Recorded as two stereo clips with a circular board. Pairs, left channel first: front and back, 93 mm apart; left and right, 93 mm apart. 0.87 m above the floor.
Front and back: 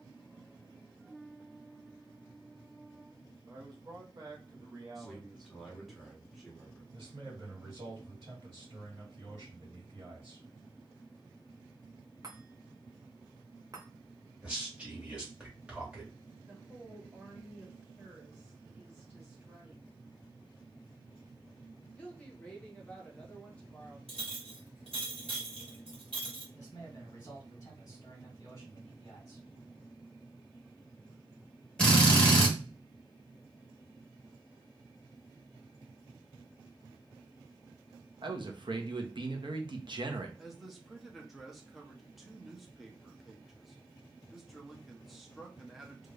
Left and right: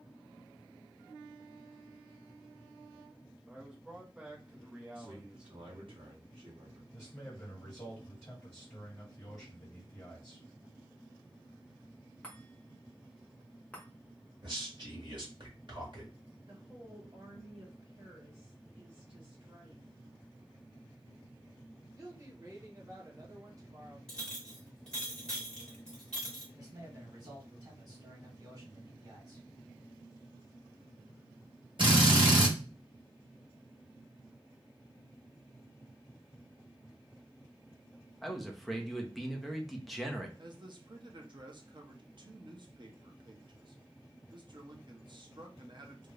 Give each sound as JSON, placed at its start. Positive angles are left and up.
{"t": 3.5, "sound": "a man speaking", "azimuth_deg": -165, "distance_m": 1.1}
{"t": 5.0, "sound": "a man speaking", "azimuth_deg": -90, "distance_m": 1.6}
{"t": 6.9, "sound": "a man speaking", "azimuth_deg": 155, "distance_m": 1.6}
{"t": 12.2, "sound": "a chime", "azimuth_deg": 160, "distance_m": 1.1}
{"t": 14.4, "sound": "a man speaking", "azimuth_deg": -105, "distance_m": 2.0}
{"t": 16.5, "sound": "a woman speaking", "azimuth_deg": -115, "distance_m": 1.8}
{"t": 21.9, "sound": "a woman speaking", "azimuth_deg": -70, "distance_m": 1.2}
{"t": 24.1, "sound": "a clink", "azimuth_deg": 170, "distance_m": 1.5}
{"t": 26.6, "sound": "a man speaking", "azimuth_deg": -50, "distance_m": 1.6}
{"t": 31.8, "sound": "a drill", "azimuth_deg": -80, "distance_m": 1.7}
{"t": 38.2, "sound": "a man speaking", "azimuth_deg": 180, "distance_m": 0.7}
{"t": 40.4, "sound": "a man speaking", "azimuth_deg": -90, "distance_m": 0.8}